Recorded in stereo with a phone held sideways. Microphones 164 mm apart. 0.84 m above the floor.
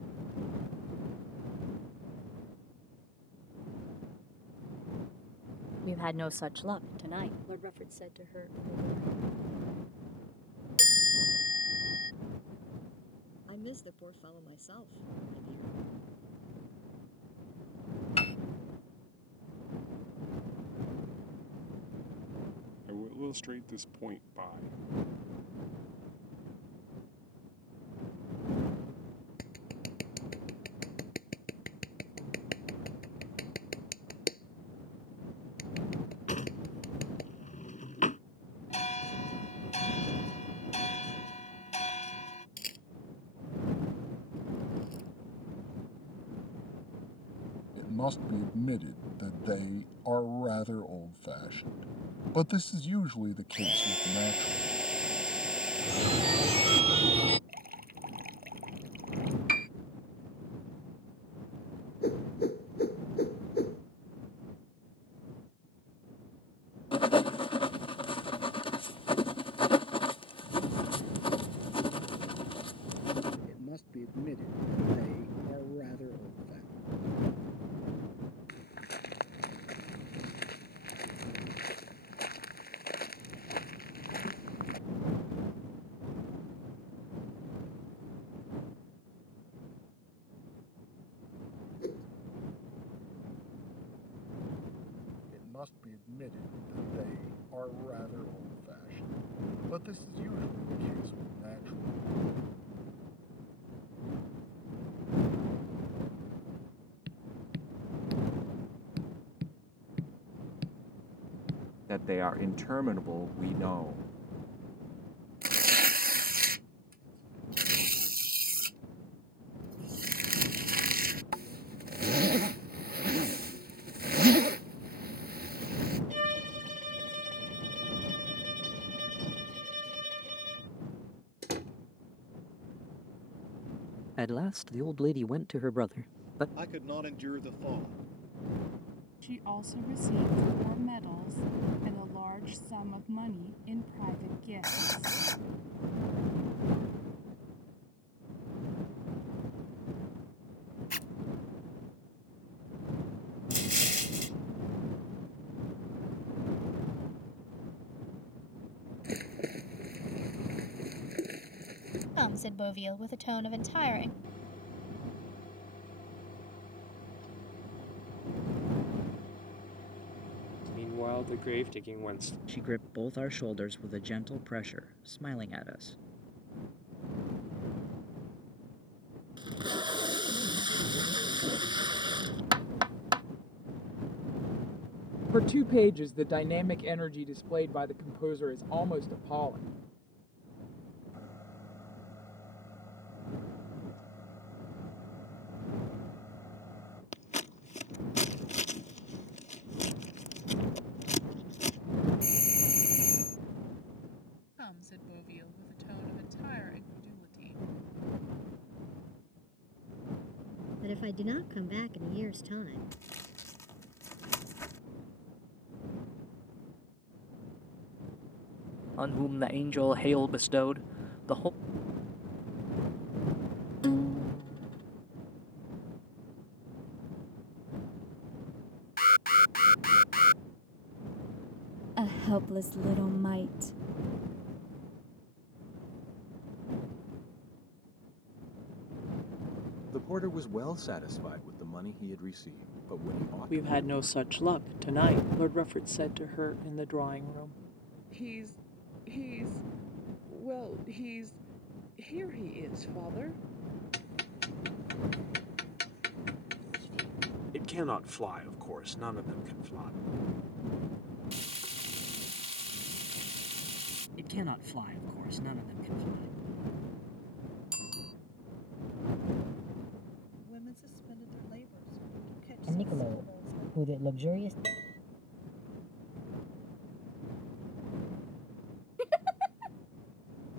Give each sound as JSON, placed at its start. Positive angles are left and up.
{"t": 5.8, "sound": "a woman speaking", "side_deg": 25}
{"t": 10.8, "sound": "a chime", "side_deg": 70}
{"t": 13.5, "sound": "a woman speaking", "side_deg": 35}
{"t": 18.2, "sound": "a piano", "side_deg": 40}
{"t": 22.9, "sound": "a man speaking", "side_deg": -55}
{"t": 29.4, "sound": "a clap", "side_deg": 65}
{"t": 36.3, "sound": "a drawer", "side_deg": 50}
{"t": 38.7, "sound": "a bell", "side_deg": 45}
{"t": 42.6, "sound": "a camera shutter", "side_deg": 60}
{"t": 47.8, "sound": "a man speaking", "side_deg": 35}
{"t": 53.5, "sound": "a blender", "side_deg": -5}
{"t": 55.8, "sound": "a phone ringing", "side_deg": -40}
{"t": 57.5, "sound": "dripping", "side_deg": -65}
{"t": 59.5, "sound": "a piano", "side_deg": 60}
{"t": 62.0, "sound": "a whoosh", "side_deg": 80}
{"t": 66.9, "sound": "writing", "side_deg": 30}
{"t": 73.5, "sound": "a man speaking", "side_deg": 65}
{"t": 78.5, "sound": "footsteps", "side_deg": 80}
{"t": 91.8, "sound": "a whoosh", "side_deg": 70}
{"t": 95.3, "sound": "a man speaking", "side_deg": -10}
{"t": 107.1, "sound": "tapping", "side_deg": -90}
{"t": 111.9, "sound": "a man speaking", "side_deg": -20}
{"t": 115.4, "sound": "tearing paper", "side_deg": -65}
{"t": 121.3, "sound": "a zipper", "side_deg": -70}
{"t": 126.1, "sound": "a violin", "side_deg": -50}
{"t": 131.4, "sound": "a door slam", "side_deg": -80}
{"t": 134.2, "sound": "a man speaking", "side_deg": -5}
{"t": 136.6, "sound": "a man speaking", "side_deg": -60}
{"t": 139.2, "sound": "a woman speaking", "side_deg": -55}
{"t": 144.6, "sound": "a drill", "side_deg": 20}
{"t": 150.9, "sound": "a zipper", "side_deg": 65}
{"t": 153.5, "sound": "an explosion", "side_deg": -50}
{"t": 159.0, "sound": "a rattle", "side_deg": -70}
{"t": 162.2, "sound": "a woman speaking", "side_deg": 45}
{"t": 164.2, "sound": "a microwave", "side_deg": 55}
{"t": 170.7, "sound": "a man speaking", "side_deg": 50}
{"t": 172.5, "sound": "a man speaking", "side_deg": 5}
{"t": 179.4, "sound": "tape being pulled", "side_deg": -30}
{"t": 182.5, "sound": "knocking", "side_deg": -30}
{"t": 185.3, "sound": "a woman speaking", "side_deg": 25}
{"t": 191.1, "sound": "a microwave", "side_deg": 15}
{"t": 197.1, "sound": "scissors", "side_deg": 45}
{"t": 202.2, "sound": "a doorbell", "side_deg": 65}
{"t": 204.6, "sound": "a woman speaking", "side_deg": 80}
{"t": 210.8, "sound": "a woman speaking", "side_deg": -50}
{"t": 212.9, "sound": "sawing", "side_deg": 15}
{"t": 219.0, "sound": "a man speaking", "side_deg": 10}
{"t": 223.8, "sound": "a guitar", "side_deg": 30}
{"t": 229.0, "sound": "an alarm", "side_deg": 70}
{"t": 232.0, "sound": "a woman speaking", "side_deg": -35}
{"t": 239.9, "sound": "a man speaking", "side_deg": 20}
{"t": 243.5, "sound": "a woman speaking", "side_deg": 55}
{"t": 248.1, "sound": "a woman speaking", "side_deg": -5}
{"t": 253.9, "sound": "ticking", "side_deg": 75}
{"t": 257.5, "sound": "a man speaking", "side_deg": -5}
{"t": 261.3, "sound": "frying", "side_deg": -40}
{"t": 264.2, "sound": "a man speaking", "side_deg": -65}
{"t": 267.7, "sound": "a bicycle bell", "side_deg": -5}
{"t": 270.4, "sound": "a woman speaking", "side_deg": 75}
{"t": 272.7, "sound": "a man speaking", "side_deg": -45}
{"t": 274.6, "sound": "a piano", "side_deg": -40}
{"t": 279.0, "sound": "a giggle", "side_deg": -10}